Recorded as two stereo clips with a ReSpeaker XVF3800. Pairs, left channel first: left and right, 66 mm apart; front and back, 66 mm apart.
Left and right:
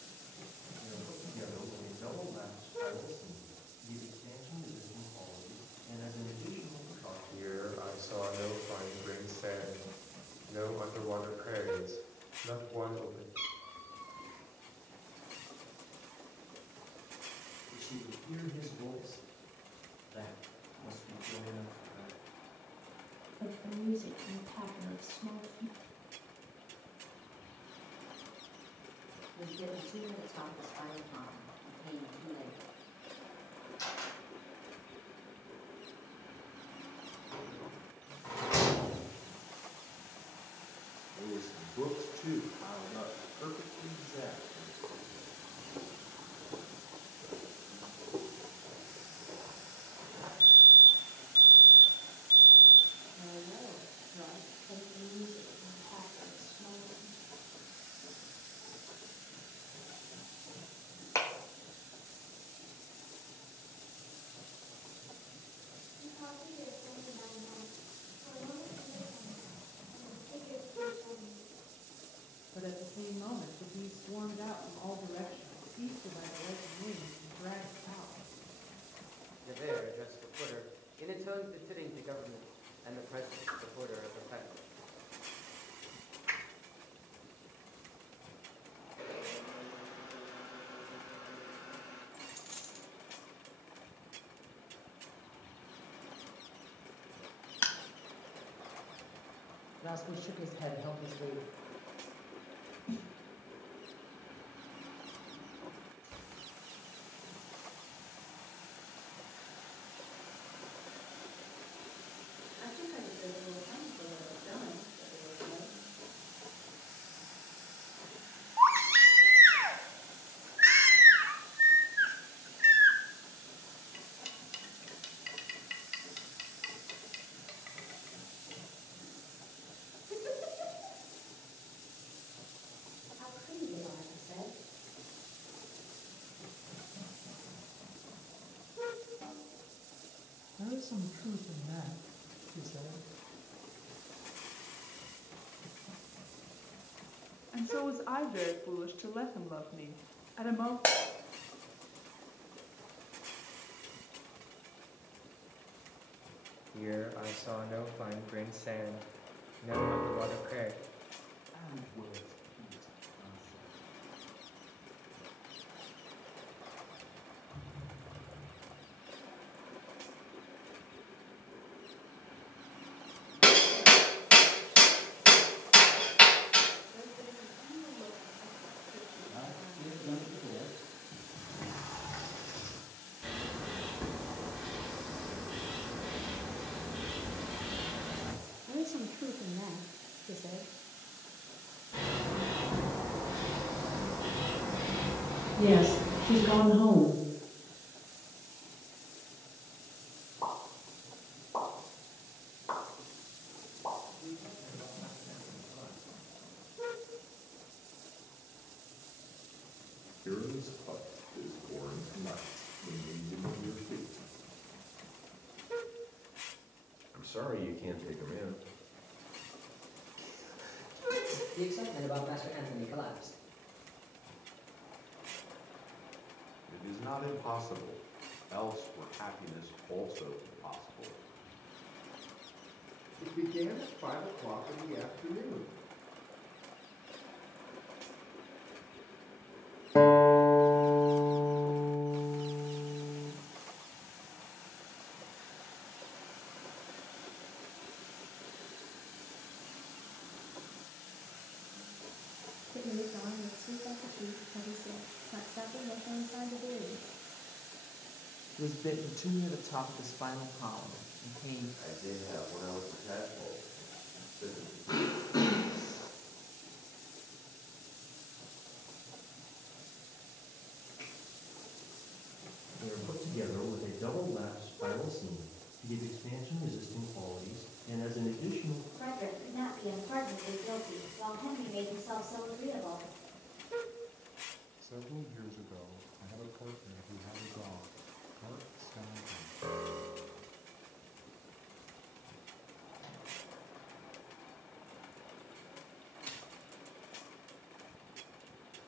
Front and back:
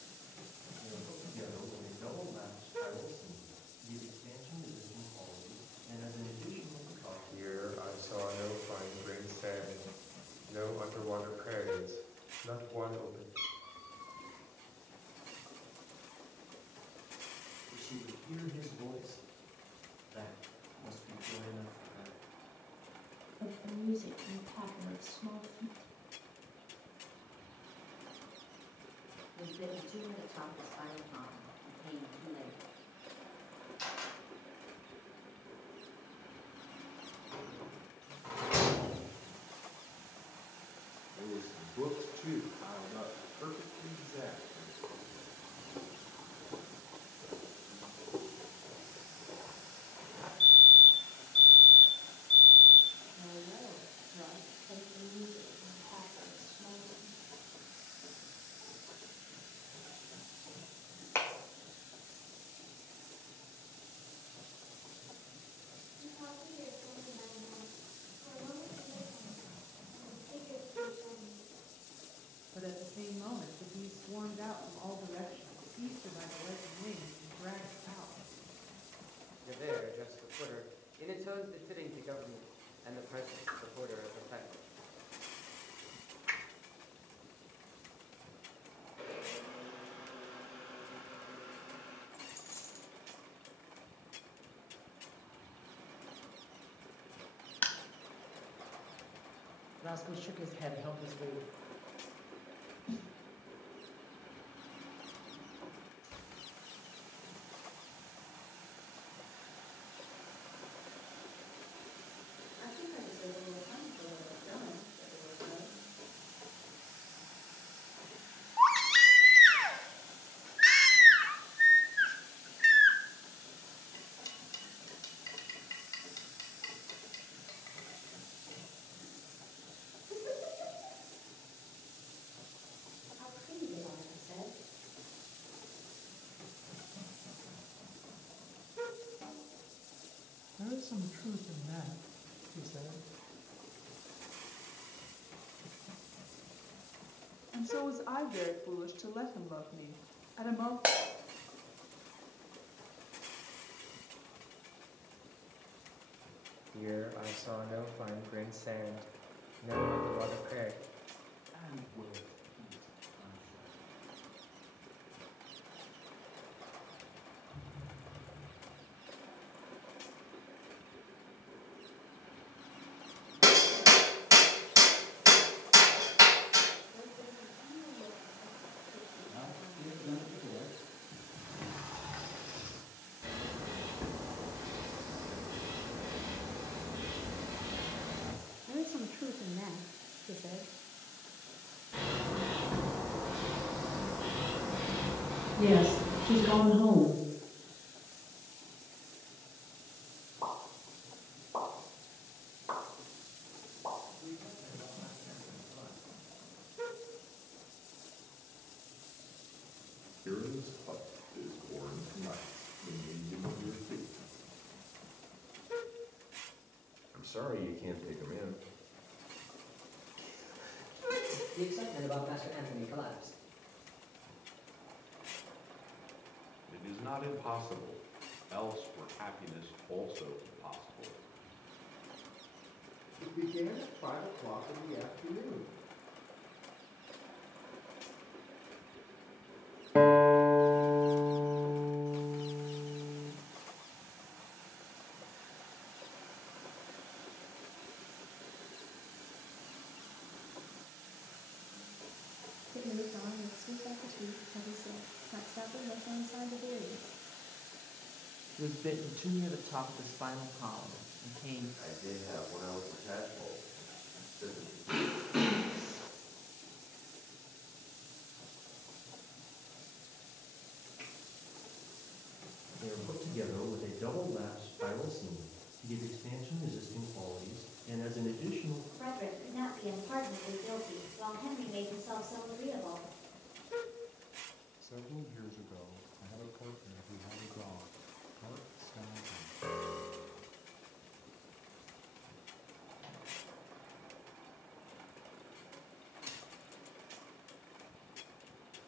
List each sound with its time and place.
0.8 s a man speaking: 130° left, 3.5 m
7.3 s a man speaking: 125° right, 1.0 m
13.3 s a cat meowing: 140° right, 1.0 m
17.7 s a man speaking: 90° left, 2.5 m
23.4 s a woman speaking: 145° right, 1.3 m
29.4 s a woman speaking: 115° left, 1.8 m
33.8 s a camera shutter: 85° left, 2.5 m
37.3 s a rattle: 125° left, 2.5 m
41.2 s a man speaking: 125° left, 1.1 m
44.8 s breathing: 100° right, 0.6 m
50.4 s a fire alarm: 85° left, 3 m
53.2 s a woman speaking: 125° right, 1.2 m
54.7 s a woman speaking: 105° left, 3.5 m
61.1 s a clap: 50° left, 0.9 m
66.0 s a woman speaking: 135° left, 3 m
72.5 s a woman speaking: 95° left, 0.8 m
79.5 s a man speaking: 135° right, 0.9 m
83.5 s a whoosh: 130° right, 0.9 m
89.0 s a blender: 90° left, 3 m
92.1 s a dropped coin: 5° left, 1.1 m
97.6 s crushing: 50° left, 0.5 m
99.8 s a woman speaking: 90° left, 0.9 m
102.9 s a snare drum: 60° left, 0.7 m
106.0 s tearing paper: 30° left, 1.8 m
112.6 s a woman speaking: 25° left, 1.9 m
115.4 s a snare drum: 150° left, 1.1 m
118.6 s a baby crying: 85° right, 0.6 m
123.9 s cutlery clinking: 5° right, 1.1 m
130.1 s a giggle: 15° left, 2 m
133.2 s a woman speaking: 85° left, 3.5 m
139.2 s a snare drum: 100° left, 1.0 m
140.6 s a woman speaking: 105° right, 0.8 m
147.5 s a woman speaking: 30° left, 0.7 m
150.8 s breaking glass: 130° left, 0.9 m
156.7 s a man speaking: 165° right, 0.6 m
159.7 s a piano: 115° left, 3 m
161.5 s a man speaking: 120° left, 1.2 m
167.5 s a thud: 40° left, 2.5 m
173.4 s hammering: 160° left, 0.7 m
176.9 s a woman speaking: 10° left, 1.3 m
179.3 s a man speaking: 145° left, 2.5 m
181.1 s a sliding door: 120° left, 1.2 m
183.2 s a bird: straight behind, 1.2 m
188.7 s a woman speaking: 115° right, 0.6 m
191.9 s a bird: 90° left, 3 m
195.6 s a woman speaking: 115° left, 2 m
200.4 s a pop: 135° left, 2.5 m
204.2 s a man speaking: 135° left, 1.8 m
210.2 s a man speaking: 125° left, 1.5 m
213.4 s a cupboard door: 140° right, 1.1 m
217.1 s a man speaking: 140° right, 1.1 m
220.2 s a sneeze: 125° right, 1.2 m
221.5 s a man speaking: 120° left, 2.5 m
226.7 s a man speaking: 110° left, 1.0 m
233.2 s a man speaking: 15° left, 1.5 m
239.9 s a guitar: 115° left, 0.7 m
252.7 s a woman speaking: 145° right, 0.8 m
258.6 s a woman speaking: 120° left, 0.8 m
261.8 s a man speaking: 95° left, 3 m
264.9 s throat clearing: 95° left, 0.5 m
271.0 s a finger snap: 110° left, 3.5 m
272.8 s a man speaking: 85° left, 1.2 m
279.0 s a woman speaking: 115° left, 3.5 m
284.8 s a man speaking: 45° right, 0.7 m
289.6 s a piano: 90° right, 0.6 m
293.0 s a microwave: 120° left, 1.0 m
296.3 s a splash: 145° left, 0.5 m